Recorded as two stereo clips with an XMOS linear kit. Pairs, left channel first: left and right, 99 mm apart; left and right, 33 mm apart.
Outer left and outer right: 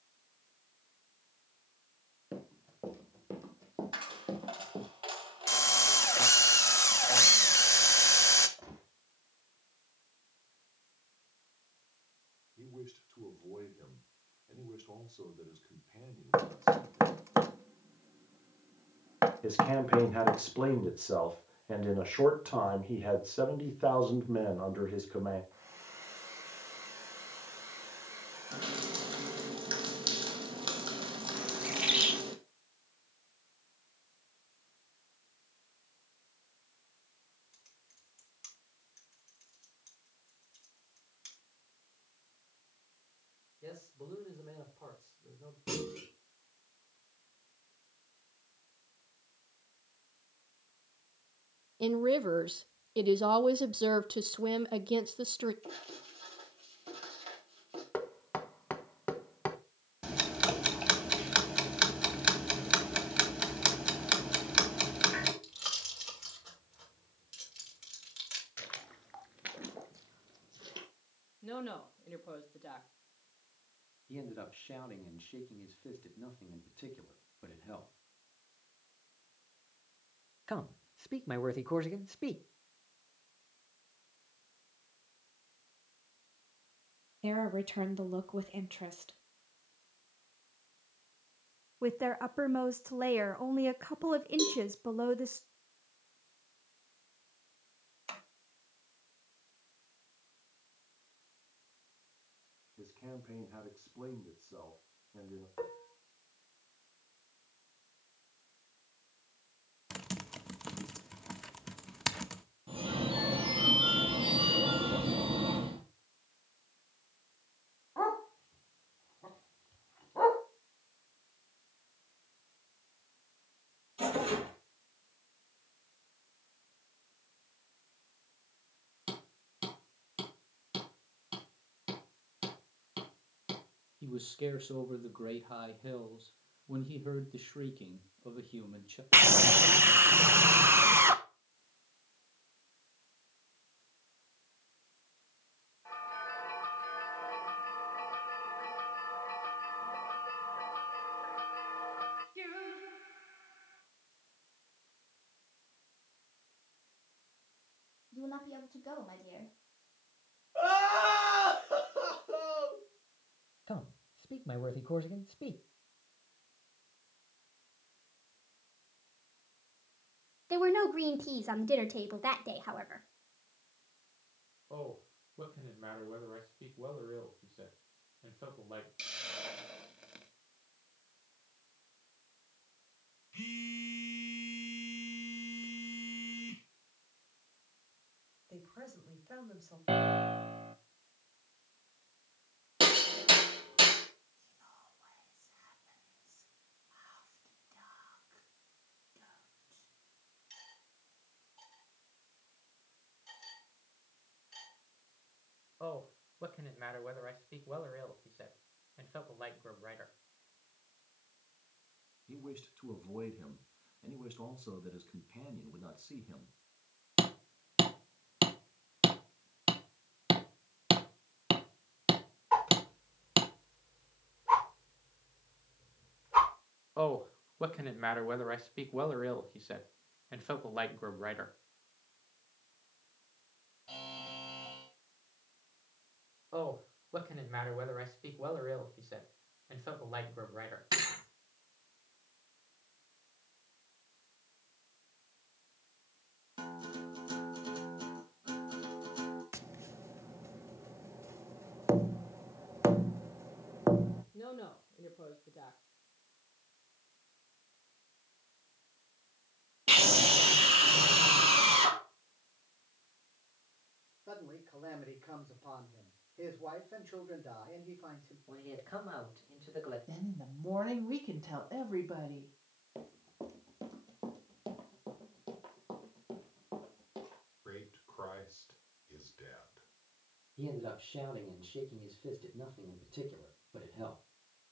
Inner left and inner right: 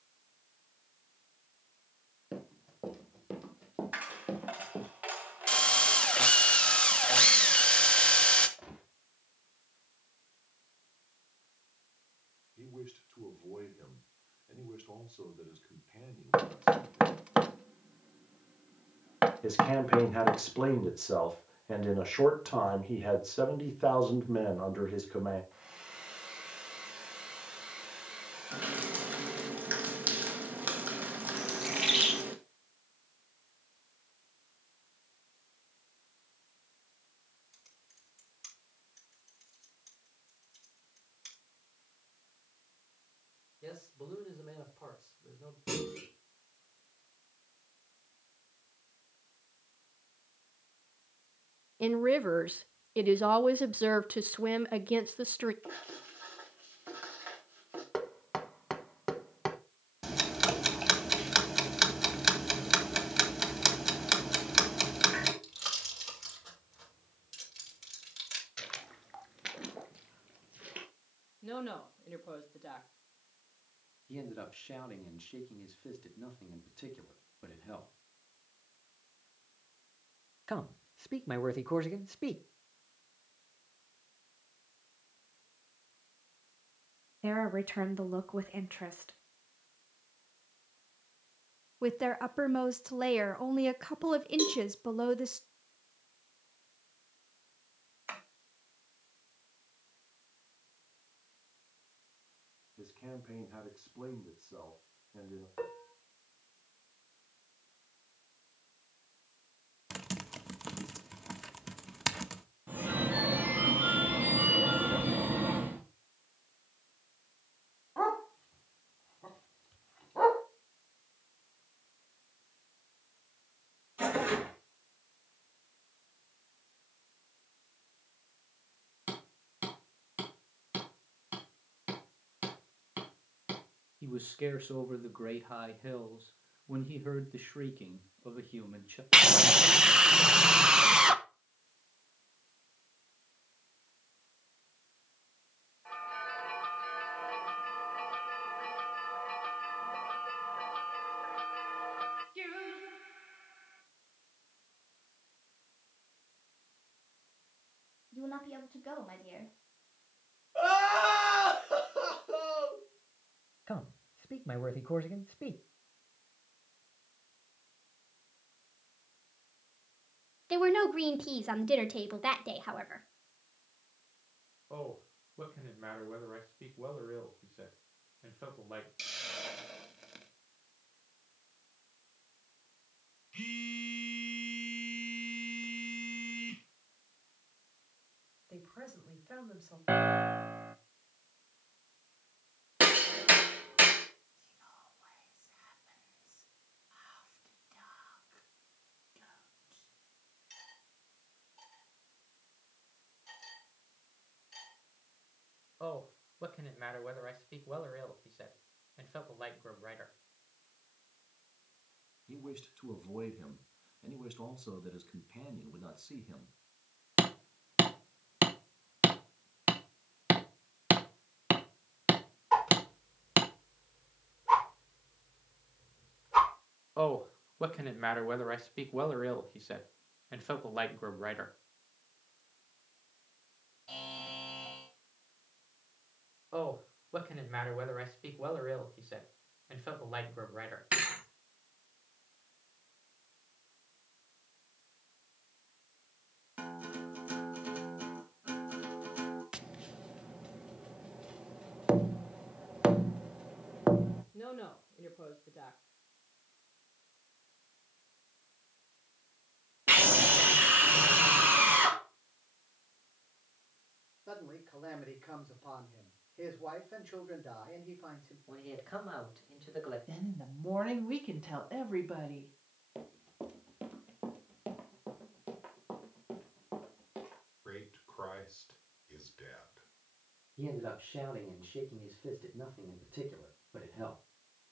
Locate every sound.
2.3 s running footsteps: 15° right (ahead or behind), 3 m; by 4.9 s 50° right (ahead or behind), 2.5 m
3.9 s a dropped coin: 55° right (ahead or behind), 2.5 m
5.5 s a drill: 30° left (ahead or behind), 0.9 m
8.6 s a gunshot: 35° right (ahead or behind), 1.8 m
12.6 s a man speaking: 40° right (ahead or behind), 3 m
16.3 s knocking: 30° right (ahead or behind), 0.8 m
19.4 s a man speaking: 15° right (ahead or behind), 4 m
25.5 s a hair dryer: 25° right (ahead or behind), 1.5 m
28.5 s dripping: 55° right (ahead or behind), 1.5 m
31.4 s a bird: 10° right (ahead or behind), 1.6 m
37.5 s typing on a keyboard: 5° right (ahead or behind), 5.5 m
43.6 s a man speaking: 20° right (ahead or behind), 5.5 m
45.7 s a clunk: 5° right (ahead or behind), 4.5 m
51.8 s a woman speaking: 55° right (ahead or behind), 0.5 m
55.6 s writing: 80° right, 4.5 m
57.9 s knocking: 15° left (ahead or behind), 1.2 m
60.0 s ticking: 10° right (ahead or behind), 1.7 m
65.4 s a pop: 5° right (ahead or behind), 5.5 m
68.6 s footsteps: 20° left (ahead or behind), 1.5 m; by 70.9 s 50° right (ahead or behind), 2.5 m
71.4 s a woman speaking: 10° left (ahead or behind), 1.9 m
74.1 s a man speaking: 15° left (ahead or behind), 2 m
80.5 s a man speaking: 5° right (ahead or behind), 0.9 m
87.2 s a woman speaking: 80° right, 1.4 m
91.8 s a woman speaking: 20° right (ahead or behind), 0.6 m
94.4 s a cowbell: 50° right (ahead or behind), 2 m
98.1 s tapping: 75° right (ahead or behind), 1.7 m
102.8 s a man speaking: 25° right (ahead or behind), 3.5 m
105.6 s dishes clattering: 30° left (ahead or behind), 1.8 m
109.9 s typing on a keyboard: centre (ahead or behind), 0.8 m
112.7 s a phone ringing: 65° right (ahead or behind), 2 m
118.0 s a dog barking: 20° left (ahead or behind), 2.5 m
124.0 s tearing paper: 75° right (ahead or behind), 5 m
129.1 s hammering: 70° right (ahead or behind), 3.5 m
134.0 s a man speaking: 65° right (ahead or behind), 1.8 m
139.1 s a scream: 25° right (ahead or behind), 0.8 m
145.8 s a bell: 25° left (ahead or behind), 0.9 m
152.3 s singing: 30° right (ahead or behind), 1.9 m
158.1 s a woman speaking: 40° left (ahead or behind), 2.5 m
160.6 s crying: 20° right (ahead or behind), 3.5 m
163.7 s a man speaking: 60° left (ahead or behind), 0.8 m
170.5 s a woman speaking: 25° right (ahead or behind), 1.1 m
174.7 s a man speaking: 50° right (ahead or behind), 2 m
179.0 s a hiss: 10° right (ahead or behind), 1.0 m
183.3 s a phone buzzing: 25° left (ahead or behind), 1.9 m
188.5 s a woman speaking: 40° right (ahead or behind), 4 m
189.9 s a piano: 80° right, 0.6 m
192.8 s hammering: 60° right (ahead or behind), 3 m
194.4 s whispering: 25° right (ahead or behind), 2.5 m
200.5 s cutlery clinking: 5° left (ahead or behind), 4.5 m
205.8 s a man speaking: 20° right (ahead or behind), 1.7 m
212.3 s a man speaking: 15° right (ahead or behind), 2.5 m
217.2 s hammering: 65° right (ahead or behind), 0.9 m
222.5 s a whoosh: 15° right (ahead or behind), 6 m
227.0 s a man speaking: 10° right (ahead or behind), 1.8 m
233.9 s a buzzer: 5° left (ahead or behind), 5 m
236.5 s a man speaking: 40° right (ahead or behind), 3 m
240.9 s a thud: 40° right (ahead or behind), 3.5 m
246.6 s a guitar: 50° right (ahead or behind), 2 m
249.5 s tapping: 25° right (ahead or behind), 0.6 m
254.3 s a woman speaking: 40° left (ahead or behind), 1.4 m
259.9 s a scream: 85° right, 3.5 m
264.3 s a man speaking: 20° right (ahead or behind), 5 m
268.5 s a man speaking: 20° right (ahead or behind), 4.5 m
270.1 s a woman speaking: 35° right (ahead or behind), 2.5 m
272.9 s running footsteps: 20° right (ahead or behind), 2 m; by 277.4 s 45° right (ahead or behind), 4.5 m
277.6 s a man speaking: 25° left (ahead or behind), 4.5 m
280.6 s a man speaking: 70° right (ahead or behind), 3.5 m